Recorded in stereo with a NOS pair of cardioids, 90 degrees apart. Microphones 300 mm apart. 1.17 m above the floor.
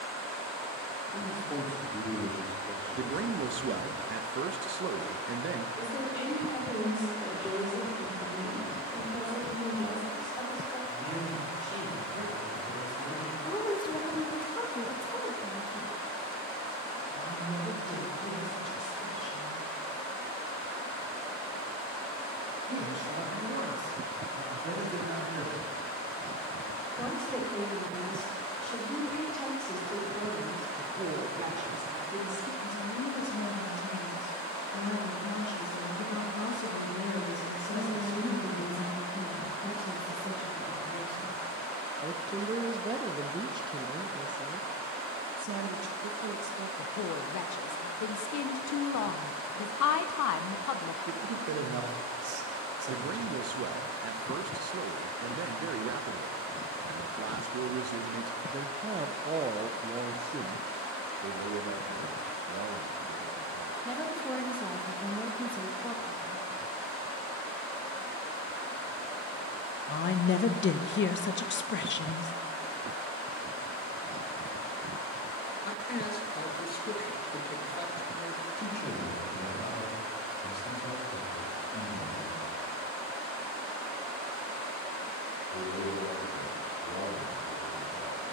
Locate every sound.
1.1 s a man speaking: 5° left, 2 m
3.0 s a man speaking: 40° right, 0.7 m
5.8 s a woman speaking: 15° left, 3.5 m
10.9 s a man speaking: 15° left, 3.5 m
13.4 s a woman speaking: 15° left, 1.6 m
17.1 s a woman speaking: 15° left, 4.5 m
22.7 s a man speaking: 35° right, 2.5 m
27.0 s a woman speaking: 5° left, 3.5 m
30.8 s a woman speaking: 25° right, 1.8 m
32.6 s a woman speaking: 70° left, 2 m
37.7 s a woman speaking: 30° left, 3.5 m
42.0 s a woman speaking: 15° right, 0.6 m
45.4 s a woman speaking: 65° right, 1.1 m
46.8 s a woman speaking: 70° left, 0.6 m
51.1 s a man speaking: 70° right, 1.1 m
52.9 s a man speaking: 50° right, 0.8 m
58.5 s a man speaking: 20° right, 0.6 m
61.2 s a man speaking: 55° right, 0.9 m
63.9 s a woman speaking: 5° left, 1.3 m
69.9 s a woman speaking: 35° left, 0.6 m
75.6 s a man speaking: 30° left, 1.4 m
78.6 s a man speaking: 30° left, 2.5 m
85.5 s a man speaking: 60° left, 4 m